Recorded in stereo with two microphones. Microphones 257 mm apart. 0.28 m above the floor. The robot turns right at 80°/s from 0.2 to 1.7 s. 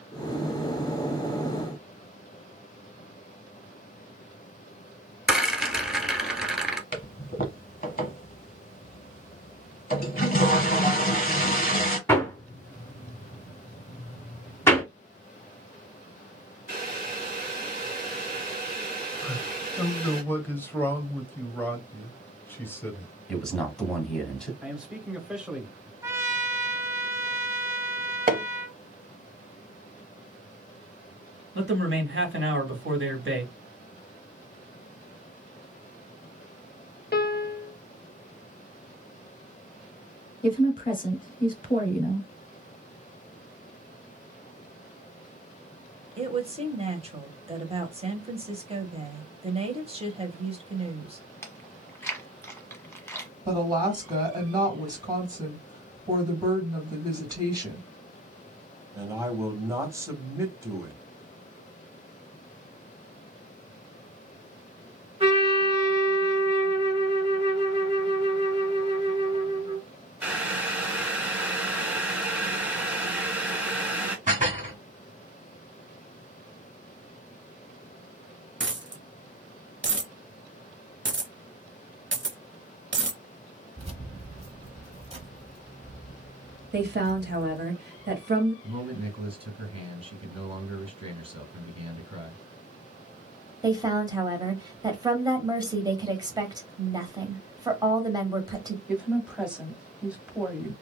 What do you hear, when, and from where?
5.3 s a rattle: centre (ahead or behind), 1.3 m
6.9 s a toilet flushing: 35° left (ahead or behind), 1.0 m
12.1 s hammering: 10° left (ahead or behind), 1.4 m
16.7 s boiling: 35° right (ahead or behind), 2 m
19.2 s a man speaking: 10° left (ahead or behind), 1.1 m
23.3 s a man speaking: centre (ahead or behind), 1.6 m
24.6 s a man speaking: 5° right (ahead or behind), 1.0 m
26.0 s a trumpet: 10° right (ahead or behind), 0.8 m
28.3 s hammering: 35° right (ahead or behind), 0.7 m
31.6 s a man speaking: 50° right (ahead or behind), 1.7 m
37.1 s a piano: 40° left (ahead or behind), 0.6 m
40.4 s a woman speaking: 30° left (ahead or behind), 1.1 m
46.2 s a woman speaking: 25° right (ahead or behind), 1.1 m
51.4 s chewing: 10° left (ahead or behind), 0.9 m
53.5 s a woman speaking: 20° right (ahead or behind), 2.5 m
59.0 s a man speaking: 10° right (ahead or behind), 1.4 m
65.2 s a trumpet: 25° right (ahead or behind), 1.4 m
70.2 s boiling: 5° right (ahead or behind), 1.8 m
74.3 s dishes clattering: 30° right (ahead or behind), 1.8 m
78.6 s a dropped coin: 50° right (ahead or behind), 0.8 m
83.8 s keys jangling: 25° right (ahead or behind), 1.2 m
86.7 s a woman speaking: 40° right (ahead or behind), 1.2 m
88.6 s a man speaking: 25° right (ahead or behind), 2.5 m
93.6 s a woman speaking: 15° right (ahead or behind), 1.3 m
98.9 s a woman speaking: 5° right (ahead or behind), 1.4 m